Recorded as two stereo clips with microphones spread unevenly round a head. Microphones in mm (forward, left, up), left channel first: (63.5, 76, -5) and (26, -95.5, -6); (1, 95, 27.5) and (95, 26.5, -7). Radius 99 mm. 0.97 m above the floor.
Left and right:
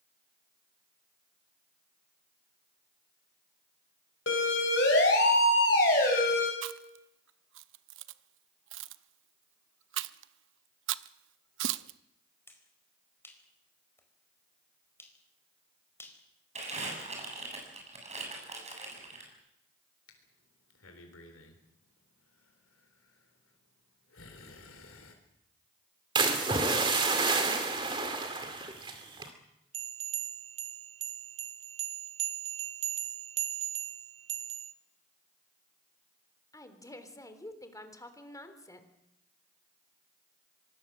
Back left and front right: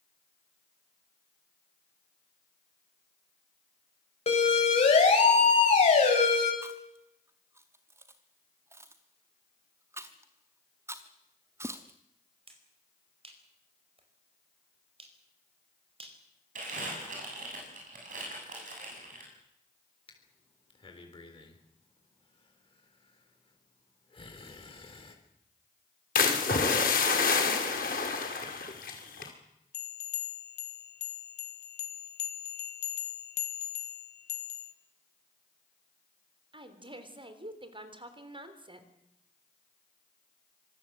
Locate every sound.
4.3 s a siren: 115° left, 6 m; by 6.5 s 130° left, 7 m
6.6 s chewing: 120° right, 0.7 m
12.5 s a finger snap: straight ahead, 4.5 m
16.6 s crumpling: 50° right, 7.5 m
20.1 s breathing: 100° left, 4 m
26.1 s a splash: 170° right, 2.5 m
29.7 s a bell: 160° right, 0.5 m
36.5 s a woman speaking: 5° left, 3.5 m